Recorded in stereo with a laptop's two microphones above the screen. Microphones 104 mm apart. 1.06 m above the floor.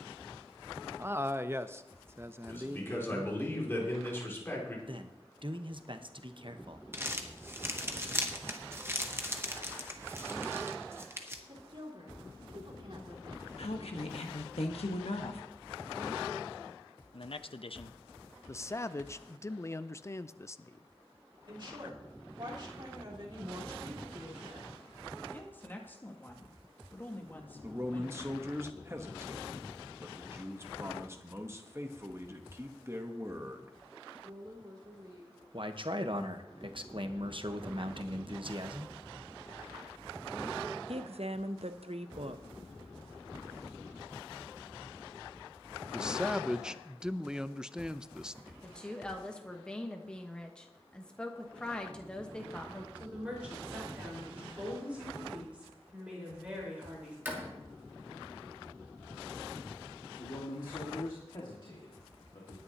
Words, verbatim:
Ah, uh, yes, says Andy. Because I believe that in this respect... Then, doing his best to be careful. How can I ever thank you enough? In the next edition, the savage dimly understands this need. In short, why should I have any more sympathy? It's an excellent one, but only once. The Roman soldiers hesitated, but the Jews promised most faithfully to keep their word. Why try it on her? Exclaimed Mercer with a mounting enthusiasm. He examined the three books. The savage dimly understands this need. The two eldest were vain of being rich, and spoke with pride to those they thought were. So the merchant sat down with boldness and ease, and made a very hearty start. The Roman soldiers hesitated, but the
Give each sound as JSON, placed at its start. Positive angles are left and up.
{"t": 1.0, "sound": "a man speaking", "side_deg": -20, "distance_m": 0.8}
{"t": 2.5, "sound": "a man speaking", "side_deg": 20, "distance_m": 2.5}
{"t": 4.9, "sound": "a man speaking", "side_deg": -50, "distance_m": 0.9}
{"t": 6.9, "sound": "crumpling", "side_deg": -25, "distance_m": 0.8}
{"t": 11.5, "sound": "a woman speaking", "side_deg": -50, "distance_m": 2.5}
{"t": 13.6, "sound": "a woman speaking", "side_deg": 70, "distance_m": 1.1}
{"t": 17.1, "sound": "a man speaking", "side_deg": 60, "distance_m": 0.6}
{"t": 18.5, "sound": "a man speaking", "side_deg": 30, "distance_m": 0.5}
{"t": 21.5, "sound": "a woman speaking", "side_deg": -50, "distance_m": 2.0}
{"t": 25.3, "sound": "a woman speaking", "side_deg": 20, "distance_m": 2.0}
{"t": 27.6, "sound": "a man speaking", "side_deg": -25, "distance_m": 1.0}
{"t": 34.2, "sound": "a woman speaking", "side_deg": -40, "distance_m": 1.5}
{"t": 35.5, "sound": "a man speaking", "side_deg": -55, "distance_m": 1.0}
{"t": 40.9, "sound": "a woman speaking", "side_deg": -70, "distance_m": 0.7}
{"t": 45.9, "sound": "a man speaking", "side_deg": -5, "distance_m": 0.6}
{"t": 48.6, "sound": "a woman speaking", "side_deg": 10, "distance_m": 1.1}
{"t": 53.0, "sound": "a woman speaking", "side_deg": -15, "distance_m": 4.5}
{"t": 57.2, "sound": "a door slam", "side_deg": -20, "distance_m": 1.5}
{"t": 60.2, "sound": "a man speaking", "side_deg": 50, "distance_m": 1.8}